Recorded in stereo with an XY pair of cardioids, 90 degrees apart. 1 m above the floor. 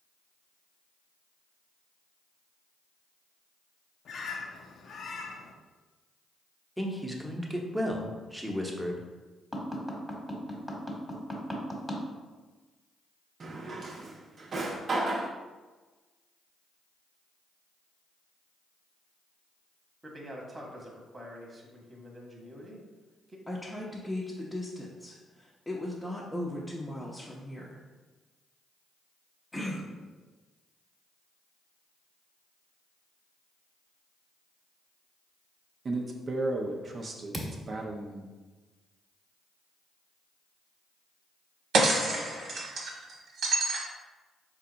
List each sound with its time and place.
4.0 s a bird: 65° left, 0.5 m
6.8 s a man speaking: 5° right, 0.8 m
9.5 s tapping: 5° left, 1.1 m
13.4 s a drawer: 50° right, 0.7 m
20.0 s a man speaking: 25° right, 1.1 m
23.5 s a woman speaking: 5° left, 0.7 m
29.5 s throat clearing: 20° left, 1.0 m
35.9 s a man speaking: 45° right, 0.5 m
37.3 s a thud: 5° left, 1.0 m
41.7 s breaking glass: 70° right, 1.1 m